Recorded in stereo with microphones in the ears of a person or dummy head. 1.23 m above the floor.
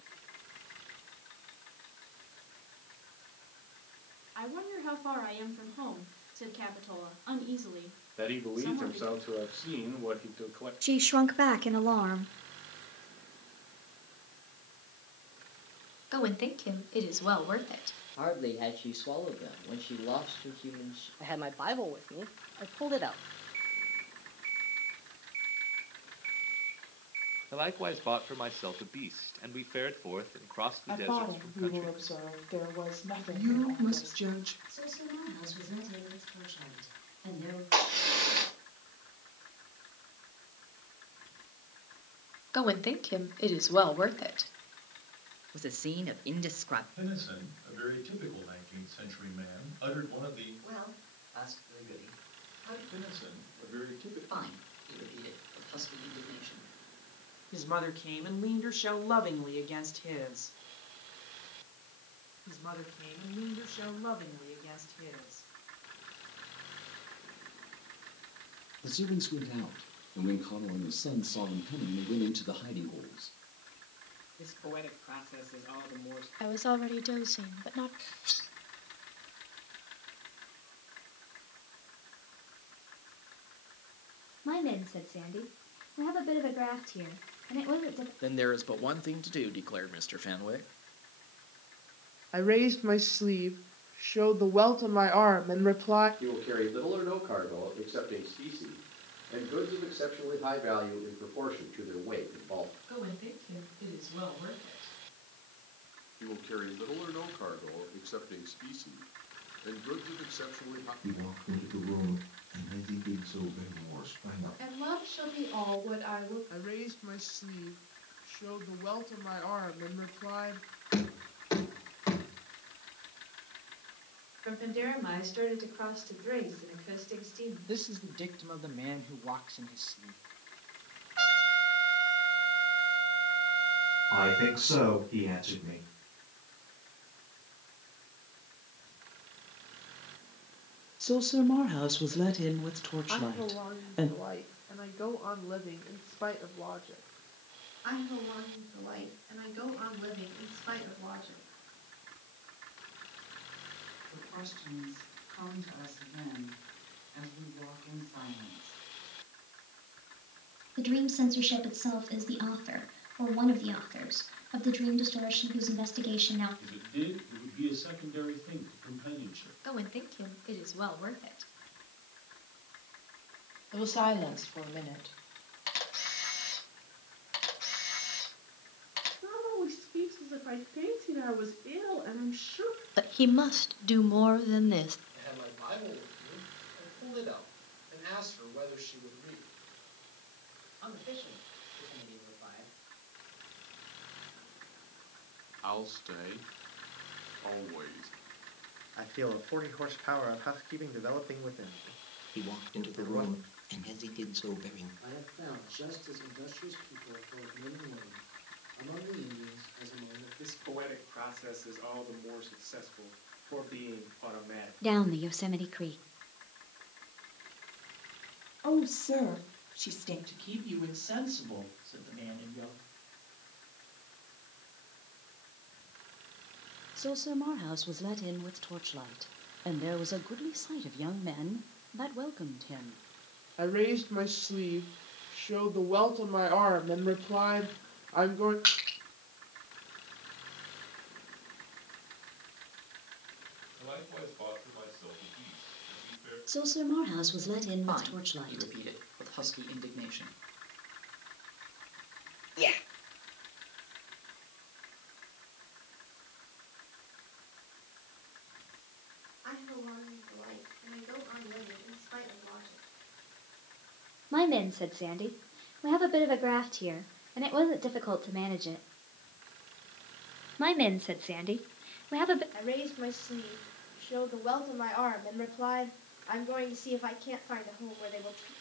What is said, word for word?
I wonder how far I am from home, said Capitola, uneasily. That he believed Someone himself to have seen what he could collect. She shrunk back in alarm. Go and thank him. It is well worth it. Hardly had she swallowed them when she lost her human sh- I had my Bible with me. I pulled it out. I likewise bought for myself a beast, and we fared forth and crossed the At deserts bottom, from country. We will observe there was nothing. You must this. judge. So Slimane was let in with torchlight, and no. Go and thank him. It is well worth it. Was a scene of indescribable. Tennyson, a very typical nineteenth century man, uttered one of the. Well, asked the goody. How did Tennyson, a very typical. Fine, he repeated, with husky indignation. His mother came and leaned her shell lovingly against his. His mother came and leaned her shell lovingly against his. The servants went out, and when Connell and his son saw them coming, they went into the hiding holes. This poetic process is all the more... I was already dozing, but not... My men, said Sandy. I have a bit of a draft here, and it wasn't... De- then there is but one thing to do, declared Mister Fenwick. I raised my sleeve, showed the welt on my arm, and replied... He will carry little or no cargo, excepting specie, and goods of exceptionally high value in proportion to their weight and bulk. Go and thank him. It is well worth it. He will carry little or no cargo, excepting specie, and goods of exceptionally high... He walked into the room, and as he did so, Benmore sprang up. And love shall be all what I will... I raised my sleeve, showed the welt on my arm, and replied... From Penderema, I started to cross to Thrace in a coasting steamer. This is the dictum of the man who walks in his sleep. I think so, he answered me. So Sir Marhaus was let in with torchlight. I have a longing and for light, and I go on living in spite of logic. I have a longing for light, and I go on living in spite of logic. The questions come to us again as we walk in silence. The dream censorship itself is the author, or one of the authors, of the dream distortion whose investigation now... If it did, it would be a secondary thing to companionship. Go and thank him. It is well worth it. There was silence for a minute. He speaks as if I fancied I was ill, and I'm sure... But he must do more than this. I had my Bible with me, and pulled it out, and asked her whether she would read. Unofficially, the Canadian replied. I'll stay. Always. I feel a forty horsepower of housekeeping developing within me. He walked into the room, and as he did so, bearing... I have found just as industrious people, both men and women, among the Indians as among the... This poetic process is all the more successful for being automatic. Down the Yosemite Creek. Oh, sir, she stayed to keep you insensible, said the man in yellow. So Sir Marhaus was let in with torchlight, and there was a goodly sight of young men that welcomed him. I raised my sleeve, showed the welt on my arm, and replied... I'm going... I likewise bought for myself a beast, and we fared... So Sir Marhaus was let in with Fine, torchlight. He repeated, with husky indignation. Yeah. I have a longing for light, and I go on living in spite of logic. My men, said Sandy. We have a bit of a graft here, and it wasn't difficult to manage it. My men, said Sandy. We have a bit... I raised my sleeve, showed the welt on my arm, and replied, I'm going to see if I can't find a home where they will treat...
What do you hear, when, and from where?
4.3 s a woman speaking: 75° right (ahead or behind), 2.5 m
8.2 s a man speaking: 10° right (ahead or behind), 1.6 m
10.8 s a woman speaking: 50° right (ahead or behind), 0.7 m
16.1 s a woman speaking: 80° left, 1.4 m
18.2 s a man speaking: 50° left (ahead or behind), 1.1 m
21.2 s a man speaking: 15° right (ahead or behind), 0.6 m
23.5 s an alarm clock: 70° right (ahead or behind), 1.3 m
27.5 s a man speaking: 10° right (ahead or behind), 0.7 m
30.9 s a woman speaking: 30° left (ahead or behind), 2 m
33.2 s a woman speaking: 75° right (ahead or behind), 1.5 m
34.7 s a woman speaking: 70° right (ahead or behind), 8 m
37.7 s a crack: 50° right (ahead or behind), 5 m
42.5 s a woman speaking: 15° left (ahead or behind), 1.1 m
45.5 s a man speaking: 45° right (ahead or behind), 0.6 m
47.0 s a man speaking: 80° right, 6 m
50.6 s a man speaking: 80° right, 7.5 m
52.9 s a man speaking: 70° right (ahead or behind), 2.5 m
54.3 s a woman speaking: 85° right, 5 m
57.5 s a woman speaking: 65° left (ahead or behind), 1.2 m
62.5 s a woman speaking: 70° left (ahead or behind), 1.9 m
68.8 s a man speaking: 75° left (ahead or behind), 1.2 m
74.4 s a man speaking: 80° left, 2 m
76.4 s a woman speaking: 65° left (ahead or behind), 0.5 m
78.0 s cutlery clinking: 70° left (ahead or behind), 3 m
84.5 s a woman speaking: 80° left, 1.0 m
88.2 s a man speaking: 60° left (ahead or behind), 0.7 m
92.3 s a woman speaking: 15° right (ahead or behind), 0.8 m
96.2 s a man speaking: 35° right (ahead or behind), 2.5 m
102.9 s a woman speaking: 75° right (ahead or behind), 6.5 m
106.2 s a man speaking: 70° left (ahead or behind), 1.7 m
111.0 s a man speaking: 75° right (ahead or behind), 7.5 m
114.6 s a woman speaking: 45° right (ahead or behind), 4.5 m
116.5 s a woman speaking: 70° left (ahead or behind), 1.1 m
120.9 s knocking: 20° left (ahead or behind), 3.5 m
124.5 s a woman speaking: 80° right, 5 m
127.7 s a man speaking: 25° right (ahead or behind), 1.0 m
131.2 s a trumpet: 80° right, 1.8 m
134.1 s a man speaking: 75° right (ahead or behind), 5 m
141.0 s a woman speaking: centre (ahead or behind), 0.6 m
143.1 s a woman speaking: 15° left (ahead or behind), 1.3 m
147.8 s a woman speaking: 60° right (ahead or behind), 7 m
154.1 s a woman speaking: 85° right, 6.5 m
160.8 s a woman speaking: 45° right (ahead or behind), 2.0 m
166.6 s a man speaking: 85° right, 8 m
169.6 s a woman speaking: 75° left (ahead or behind), 1.9 m
173.7 s a woman speaking: 40° left (ahead or behind), 3 m
175.7 s a camera shutter: 50° left (ahead or behind), 1.7 m
179.2 s a woman speaking: 55° right (ahead or behind), 1.0 m
183.0 s a woman speaking: 85° left, 0.7 m
185.1 s a man speaking: 85° right, 7 m
190.8 s a man speaking: 65° right (ahead or behind), 6.5 m
195.6 s a man speaking: 80° right, 1.0 m
199.0 s a man speaking: 70° right (ahead or behind), 1.0 m
202.3 s a man speaking: 35° left (ahead or behind), 1.5 m
205.0 s a man speaking: 80° right, 3.5 m
210.4 s a man speaking: 65° right (ahead or behind), 3 m
214.8 s a woman speaking: centre (ahead or behind), 0.8 m
218.6 s a woman speaking: 55° left (ahead or behind), 1.5 m
220.3 s a man speaking: 60° right (ahead or behind), 6 m
227.0 s a woman speaking: 20° right (ahead or behind), 0.8 m
233.6 s a woman speaking: 30° right (ahead or behind), 1.1 m
238.6 s crushing: 20° right (ahead or behind), 3 m
243.8 s a man speaking: 65° right (ahead or behind), 5.5 m
246.5 s a woman speaking: 35° right (ahead or behind), 1.5 m
247.9 s a woman speaking: 65° right (ahead or behind), 1.7 m
252.6 s a man speaking: 65° left (ahead or behind), 0.6 m
259.4 s a woman speaking: 70° right (ahead or behind), 6 m
264.3 s a woman speaking: 20° right (ahead or behind), 0.9 m
270.6 s a woman speaking: 10° right (ahead or behind), 0.8 m
272.5 s a woman speaking: 45° left (ahead or behind), 2.0 m